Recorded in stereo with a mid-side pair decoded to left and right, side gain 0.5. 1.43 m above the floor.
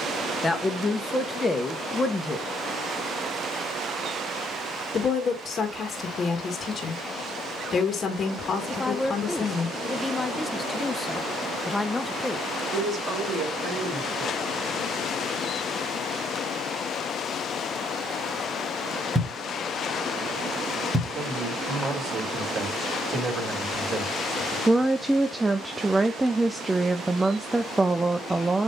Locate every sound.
0.4 s a man speaking: 25° left, 1.6 m
4.9 s a woman speaking: 45° left, 1.9 m
8.7 s a woman speaking: 15° left, 0.9 m
12.7 s a woman speaking: 20° right, 4 m
19.1 s a thud: 35° right, 2.5 m
21.1 s a man speaking: 20° right, 3.5 m
24.7 s a woman speaking: 15° right, 0.7 m